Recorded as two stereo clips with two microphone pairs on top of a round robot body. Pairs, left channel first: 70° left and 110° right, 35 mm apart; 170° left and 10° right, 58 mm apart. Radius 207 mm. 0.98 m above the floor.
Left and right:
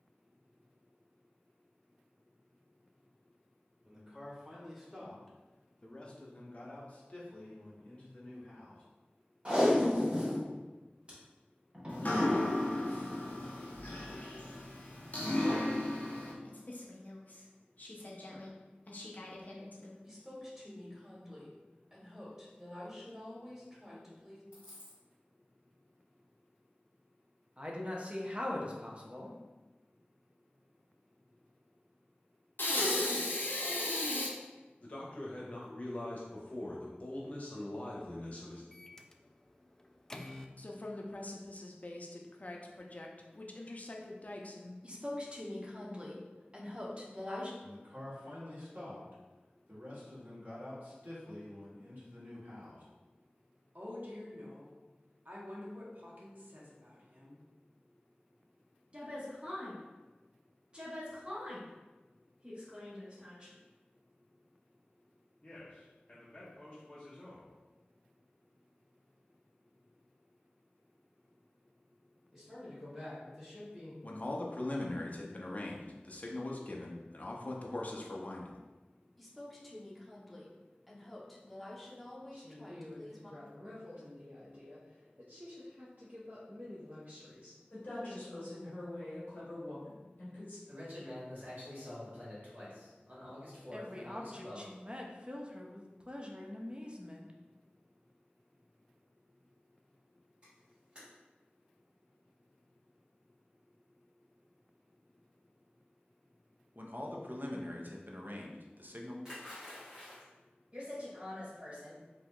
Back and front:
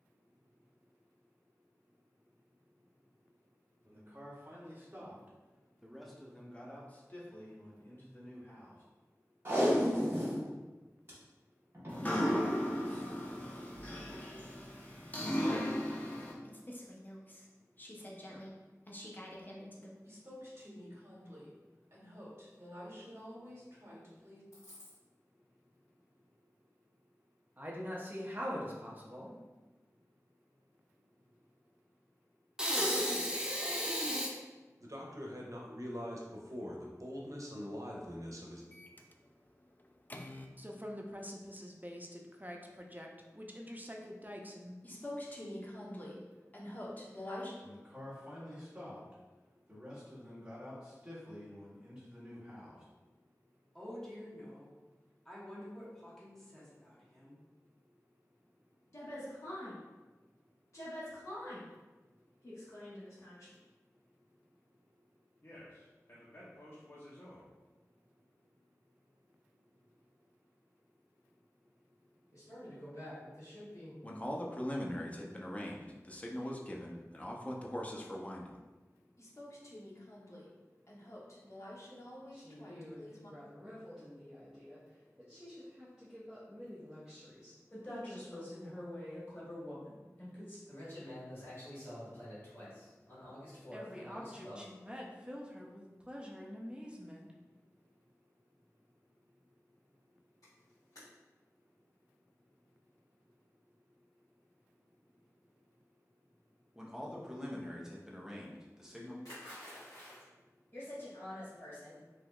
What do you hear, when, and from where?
3.8 s a man speaking: 45° right, 1.4 m; by 8.8 s 125° left, 1.8 m
9.4 s tape being pulled: 55° right, 1.0 m
11.9 s dripping: 115° left, 0.9 m
16.4 s a woman speaking: 115° left, 0.7 m
20.0 s a woman speaking: 45° right, 1.5 m
24.5 s a dropped coin: 155° right, 1.8 m
27.6 s a man speaking: 65° right, 0.7 m
32.6 s breathing: 65° left, 0.7 m
34.8 s a man speaking: 20° left, 0.6 m
38.7 s a microwave: 175° left, 0.5 m
40.6 s a woman speaking: 25° left, 0.6 m
44.8 s a woman speaking: 135° right, 0.9 m
47.6 s a man speaking: 80° right, 1.4 m
53.8 s a woman speaking: 105° right, 1.1 m
58.9 s a woman speaking: 160° right, 1.1 m
65.4 s a man speaking: 140° left, 0.9 m
72.3 s a man speaking: 165° left, 1.5 m
74.0 s a man speaking: 115° left, 0.7 m
79.2 s a woman speaking: 175° left, 1.0 m
82.3 s a woman speaking: 85° right, 0.7 m
87.7 s a woman speaking: 115° left, 2.0 m
90.7 s a man speaking: 140° right, 1.6 m
93.7 s a woman speaking: 75° right, 0.6 m
100.4 s a camera shutter: 170° right, 1.2 m
106.8 s a man speaking: 85° right, 0.6 m
109.2 s a splash: 175° left, 0.6 m
110.7 s a woman speaking: 140° right, 1.8 m